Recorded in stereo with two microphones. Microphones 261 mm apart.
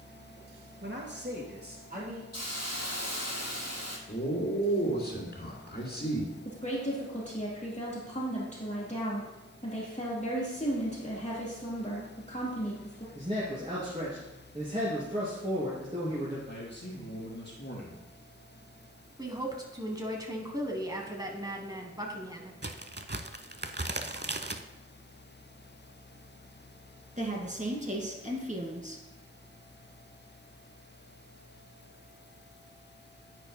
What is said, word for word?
When I say this, I mean... Oh, Centaur, I see. With great difficulty I prevailed upon them to lie down, and they fell very soon into a heavy slumber, accompanied with... His neck was outstretched, and his head was thrust forward as though he were... I have seen the woman this morning. We hoped to enjoy tranquility after that madman Buckingham. They had the same tastes and feelings.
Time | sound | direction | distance
0.8 | a man speaking | 45° right (ahead or behind) | 2.5 m
2.3 | a hiss | 80° left | 2.0 m
4.1 | a man speaking | 40° left (ahead or behind) | 2.5 m
6.5 | a woman speaking | 30° left (ahead or behind) | 4 m
13.2 | a man speaking | 20° right (ahead or behind) | 2.5 m
16.5 | a man speaking | 45° left (ahead or behind) | 4 m
19.2 | a woman speaking | 15° right (ahead or behind) | 1.1 m
22.6 | a crack | 40° right (ahead or behind) | 0.6 m
27.2 | a woman speaking | 30° right (ahead or behind) | 1.8 m